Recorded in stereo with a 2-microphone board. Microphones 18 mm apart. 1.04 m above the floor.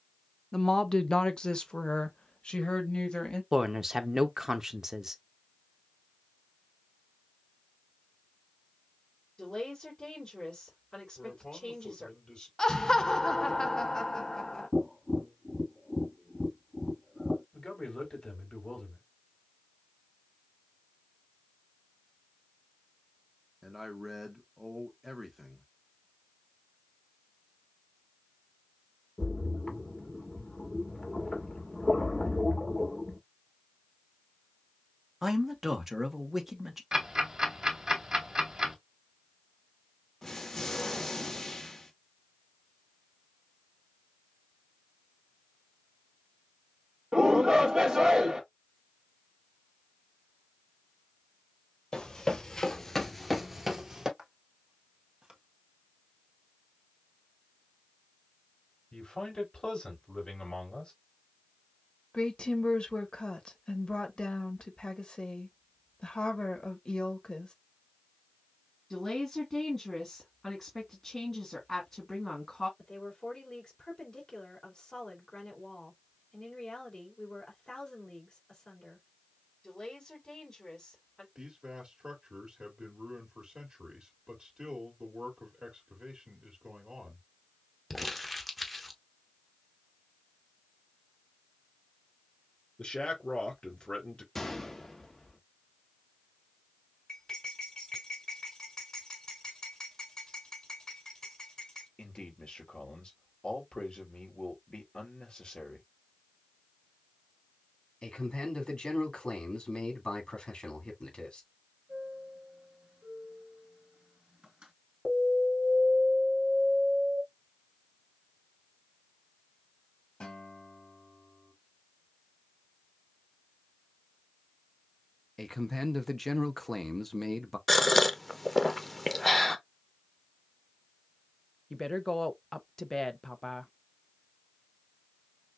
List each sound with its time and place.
0.5 s a woman speaking: 30° left (ahead or behind), 0.6 m; by 3.4 s 60° left (ahead or behind), 1.6 m
3.5 s a woman speaking: 20° right (ahead or behind), 0.7 m
9.4 s a woman speaking: 30° left (ahead or behind), 3.5 m
11.2 s a man speaking: 40° left (ahead or behind), 3.5 m
12.6 s laughter: 30° left (ahead or behind), 0.8 m
14.7 s tapping: 20° left (ahead or behind), 2.5 m
17.5 s a man speaking: 35° left (ahead or behind), 3.5 m
23.6 s a man speaking: 15° right (ahead or behind), 1.0 m
29.2 s a splash: 50° left (ahead or behind), 1.7 m
35.2 s a man speaking: 20° right (ahead or behind), 1.0 m
36.9 s ticking: 40° right (ahead or behind), 2 m
40.2 s an explosion: 20° left (ahead or behind), 1.3 m
47.1 s a shout: 70° right (ahead or behind), 1.4 m
51.9 s running footsteps: 45° left (ahead or behind), 1.6 m; by 54.1 s 30° right (ahead or behind), 1.4 m
54.2 s footsteps: 65° right (ahead or behind), 2.5 m; by 55.4 s 55° right (ahead or behind), 1.7 m
58.9 s a man speaking: 50° left (ahead or behind), 3.5 m
62.1 s a woman speaking: 55° left (ahead or behind), 1.4 m
68.9 s a woman speaking: 10° left (ahead or behind), 1.9 m
72.8 s a woman speaking: 45° left (ahead or behind), 3 m
79.6 s a woman speaking: 35° left (ahead or behind), 3.5 m
81.3 s a man speaking: 60° right (ahead or behind), 2 m
87.9 s crumpling: 5° right (ahead or behind), 1.2 m
92.8 s a man speaking: 60° left (ahead or behind), 3 m
94.3 s a gunshot: 15° left (ahead or behind), 1.1 m
97.1 s cutlery clinking: 35° left (ahead or behind), 4 m
102.0 s a man speaking: 60° left (ahead or behind), 3.5 m
108.0 s a man speaking: 60° left (ahead or behind), 2.5 m
111.9 s a chime: 70° right (ahead or behind), 2.5 m
115.0 s an alarm: 55° left (ahead or behind), 3 m
120.2 s a guitar: 55° left (ahead or behind), 3 m
125.4 s a man speaking: 10° left (ahead or behind), 0.6 m
127.7 s a gasp: 10° left (ahead or behind), 0.6 m
131.7 s a woman speaking: 15° left (ahead or behind), 0.6 m